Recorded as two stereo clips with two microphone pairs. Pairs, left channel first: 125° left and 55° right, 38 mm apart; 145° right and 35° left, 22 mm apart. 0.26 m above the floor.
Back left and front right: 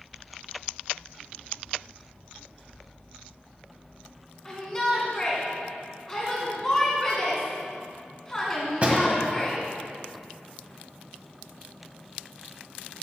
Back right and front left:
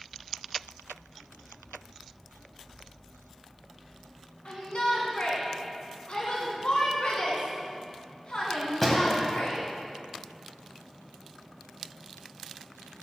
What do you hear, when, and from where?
4.5 s a shout: 160° right, 2 m
8.8 s a door slam: 75° right, 1.4 m